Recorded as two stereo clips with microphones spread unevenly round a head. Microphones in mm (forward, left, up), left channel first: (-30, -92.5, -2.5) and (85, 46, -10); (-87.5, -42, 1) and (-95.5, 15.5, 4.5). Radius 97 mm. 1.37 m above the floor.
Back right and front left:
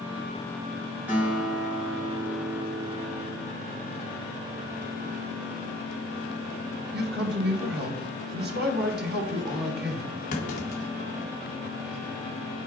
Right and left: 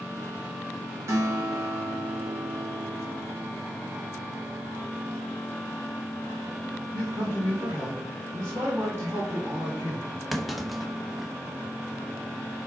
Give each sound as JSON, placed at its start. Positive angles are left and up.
{"t": 1.1, "sound": "a guitar", "azimuth_deg": 135, "distance_m": 2.5}
{"t": 6.9, "sound": "a man speaking", "azimuth_deg": 25, "distance_m": 1.3}
{"t": 10.3, "sound": "a clunk", "azimuth_deg": -175, "distance_m": 0.9}